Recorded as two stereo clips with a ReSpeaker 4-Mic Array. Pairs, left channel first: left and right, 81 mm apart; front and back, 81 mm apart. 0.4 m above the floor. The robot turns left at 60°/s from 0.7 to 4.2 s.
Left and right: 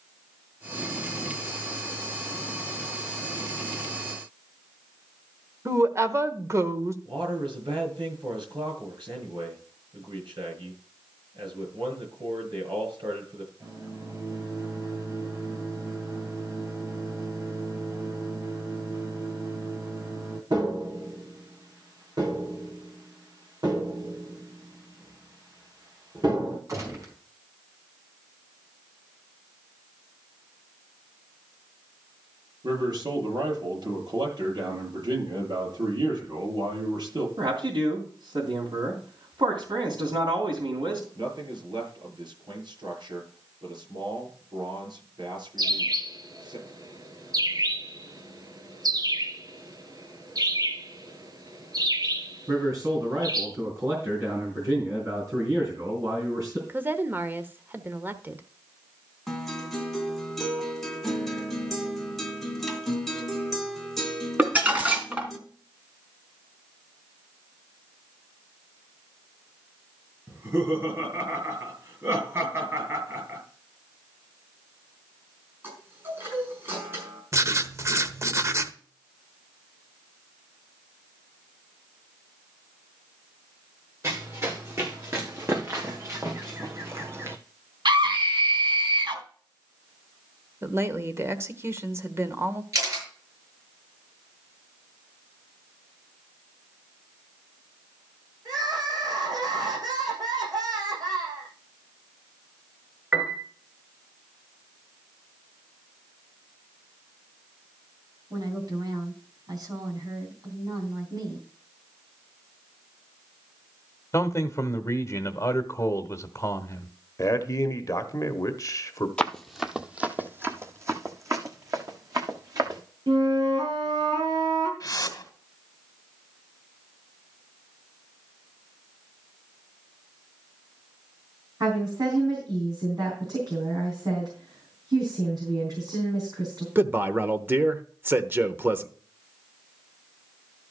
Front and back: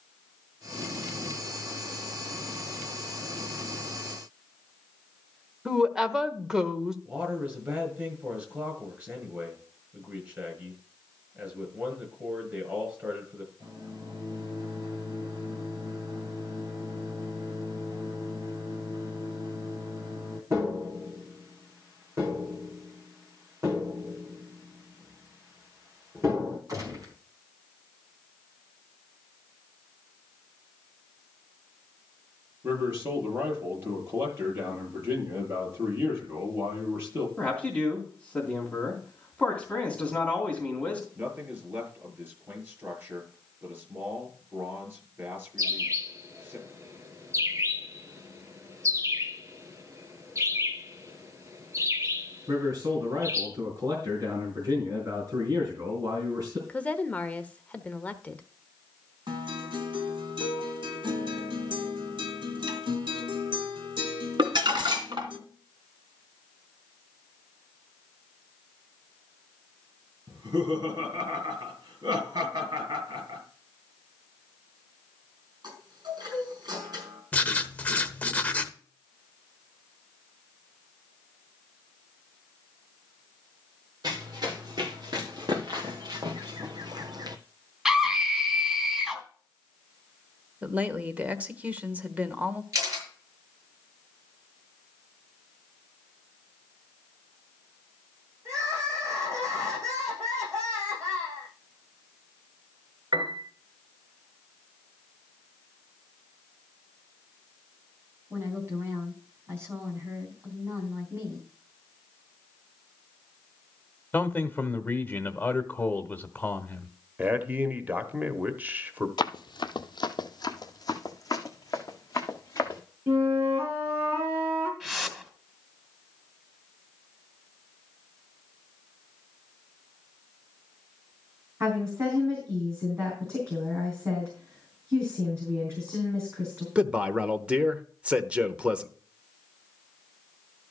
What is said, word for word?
Whoever goes. Water is a bad thing for us clockworks anyway, agreed Shaggy, as with one accord they all started for the... Rivers sold a rifle to a collector down in Virginia about three years ago while you were still... Perhaps you do, said the Emperor, for experience does not always mean wisdom. Nothing is left of this quaint structure but a small bronze bas-relief. Rivers sold a rifle to a collector down in Virginia about three years ago while you were still... Cosette and Marius had been elected. But lately the executions had been almost... When I looked around, I saw and heard of none like me. Something from the region of utter cold was upon him. Had he any document which, for... Having set him at ease in that particular, I said, "You seem to be interested in Miss Crystal." "Goodbye, Ronald dear," said Joe pleasant.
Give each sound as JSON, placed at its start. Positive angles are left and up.
{"t": 5.7, "sound": "a woman speaking", "azimuth_deg": -100, "distance_m": 1.2}
{"t": 7.0, "sound": "a man speaking", "azimuth_deg": -110, "distance_m": 6.5}
{"t": 13.6, "sound": "a microwave", "azimuth_deg": -140, "distance_m": 8.5}
{"t": 20.5, "sound": "tapping", "azimuth_deg": -125, "distance_m": 5.0}
{"t": 26.7, "sound": "a gunshot", "azimuth_deg": -135, "distance_m": 4.0}
{"t": 32.6, "sound": "a man speaking", "azimuth_deg": -120, "distance_m": 7.5}
{"t": 37.4, "sound": "a man speaking", "azimuth_deg": -85, "distance_m": 3.0}
{"t": 41.1, "sound": "a man speaking", "azimuth_deg": -115, "distance_m": 6.5}
{"t": 45.6, "sound": "a bird", "azimuth_deg": -125, "distance_m": 2.0}
{"t": 52.5, "sound": "a man speaking", "azimuth_deg": -135, "distance_m": 3.5}
{"t": 56.7, "sound": "a woman speaking", "azimuth_deg": -55, "distance_m": 0.9}
{"t": 59.3, "sound": "a guitar", "azimuth_deg": 180, "distance_m": 2.5}
{"t": 64.4, "sound": "crumpling", "azimuth_deg": -160, "distance_m": 2.5}
{"t": 70.3, "sound": "laughter", "azimuth_deg": -145, "distance_m": 6.5}
{"t": 75.6, "sound": "a chime", "azimuth_deg": -150, "distance_m": 6.0}
{"t": 77.3, "sound": "writing", "azimuth_deg": -60, "distance_m": 1.0}
{"t": 84.0, "sound": "running footsteps", "azimuth_deg": -145, "distance_m": 5.5}
{"t": 87.8, "sound": "a scream", "azimuth_deg": -95, "distance_m": 3.0}
{"t": 90.6, "sound": "a woman speaking", "azimuth_deg": -120, "distance_m": 1.1}
{"t": 92.7, "sound": "a camera shutter", "azimuth_deg": -135, "distance_m": 6.0}
{"t": 98.5, "sound": "crying", "azimuth_deg": -125, "distance_m": 7.0}
{"t": 103.1, "sound": "a piano", "azimuth_deg": -155, "distance_m": 4.0}
{"t": 108.3, "sound": "a woman speaking", "azimuth_deg": -120, "distance_m": 4.0}
{"t": 114.1, "sound": "a man speaking", "azimuth_deg": 65, "distance_m": 1.1}
{"t": 117.2, "sound": "a man speaking", "azimuth_deg": 120, "distance_m": 1.2}
{"t": 119.2, "sound": "running footsteps", "azimuth_deg": 15, "distance_m": 0.8}
{"t": 123.1, "sound": "a flute", "azimuth_deg": -120, "distance_m": 3.5}
{"t": 124.8, "sound": "a whoosh", "azimuth_deg": 100, "distance_m": 1.7}
{"t": 131.6, "sound": "a woman speaking", "azimuth_deg": -125, "distance_m": 4.0}
{"t": 136.8, "sound": "a man speaking", "azimuth_deg": -120, "distance_m": 0.9}